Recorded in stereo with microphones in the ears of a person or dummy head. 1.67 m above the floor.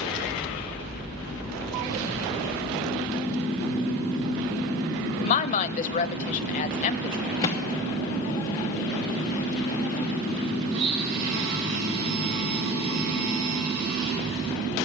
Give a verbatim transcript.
In my mind, this repetition adds emphasis.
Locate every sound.
5.2 s a woman speaking: 40° left (ahead or behind), 0.6 m
7.4 s a microwave: 20° left (ahead or behind), 0.5 m
10.7 s a blender: 65° right (ahead or behind), 4.5 m